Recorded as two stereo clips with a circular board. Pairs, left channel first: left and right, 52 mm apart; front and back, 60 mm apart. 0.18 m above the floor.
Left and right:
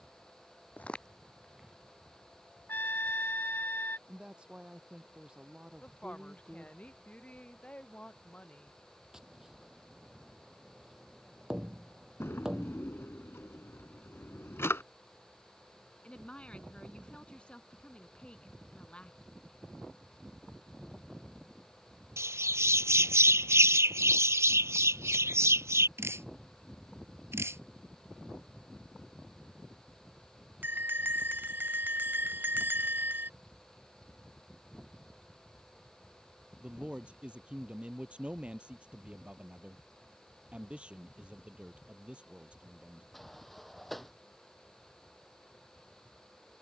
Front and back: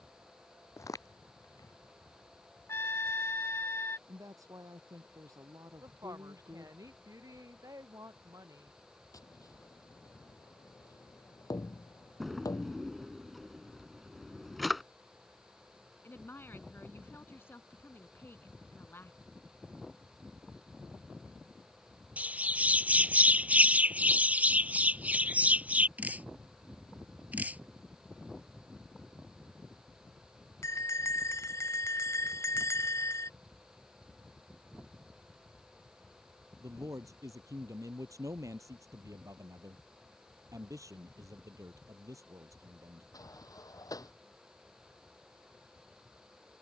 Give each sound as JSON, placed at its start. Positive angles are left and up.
{"t": 0.8, "sound": "footsteps", "azimuth_deg": 35}
{"t": 2.7, "sound": "a trumpet", "azimuth_deg": 40}
{"t": 4.1, "sound": "a woman speaking", "azimuth_deg": -160}
{"t": 5.8, "sound": "a woman speaking", "azimuth_deg": 155}
{"t": 9.1, "sound": "tapping", "azimuth_deg": -10}
{"t": 12.2, "sound": "a drawer", "azimuth_deg": 90}
{"t": 16.0, "sound": "a woman speaking", "azimuth_deg": 30}
{"t": 22.2, "sound": "a bird", "azimuth_deg": -115}
{"t": 26.0, "sound": "dripping", "azimuth_deg": -120}
{"t": 30.6, "sound": "a bell", "azimuth_deg": -40}
{"t": 36.6, "sound": "a man speaking", "azimuth_deg": -160}
{"t": 43.1, "sound": "a sliding door", "azimuth_deg": 5}